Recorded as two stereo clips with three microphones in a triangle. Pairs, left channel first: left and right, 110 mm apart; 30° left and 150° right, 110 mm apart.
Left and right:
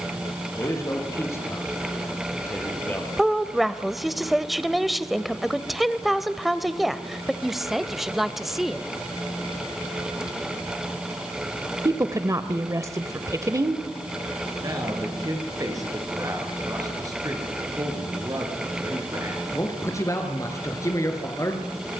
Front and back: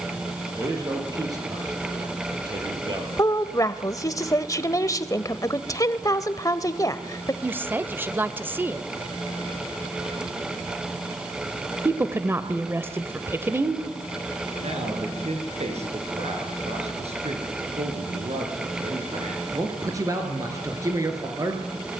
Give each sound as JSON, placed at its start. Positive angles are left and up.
{"t": 0.6, "sound": "a man speaking", "azimuth_deg": 155, "distance_m": 8.0}
{"t": 3.2, "sound": "a woman speaking", "azimuth_deg": 0, "distance_m": 1.1}
{"t": 7.4, "sound": "a woman speaking", "azimuth_deg": -175, "distance_m": 0.9}
{"t": 11.8, "sound": "a woman speaking", "azimuth_deg": -105, "distance_m": 1.2}
{"t": 14.6, "sound": "a man speaking", "azimuth_deg": -145, "distance_m": 6.5}
{"t": 19.5, "sound": "a man speaking", "azimuth_deg": 150, "distance_m": 5.0}